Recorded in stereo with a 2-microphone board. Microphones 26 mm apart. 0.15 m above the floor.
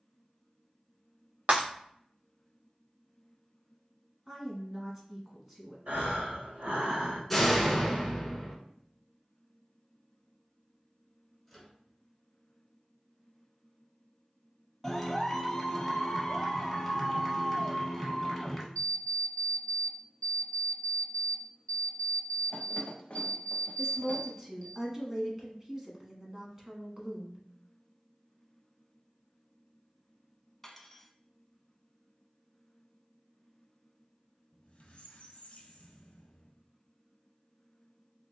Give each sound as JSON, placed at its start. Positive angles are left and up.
{"t": 1.5, "sound": "breaking glass", "side_deg": -85, "distance_m": 1.4}
{"t": 4.3, "sound": "a woman speaking", "side_deg": -10, "distance_m": 1.2}
{"t": 5.9, "sound": "breathing", "side_deg": -50, "distance_m": 2.0}
{"t": 7.3, "sound": "a door slam", "side_deg": 5, "distance_m": 1.0}
{"t": 11.5, "sound": "a microwave", "side_deg": 0, "distance_m": 1.5}
{"t": 14.8, "sound": "a clap", "side_deg": 10, "distance_m": 0.9}
{"t": 18.8, "sound": "an alarm clock", "side_deg": 55, "distance_m": 1.1}
{"t": 23.8, "sound": "a woman speaking", "side_deg": -20, "distance_m": 1.1}
{"t": 30.6, "sound": "cutlery clinking", "side_deg": 15, "distance_m": 0.6}
{"t": 34.5, "sound": "a squeak", "side_deg": 50, "distance_m": 1.0}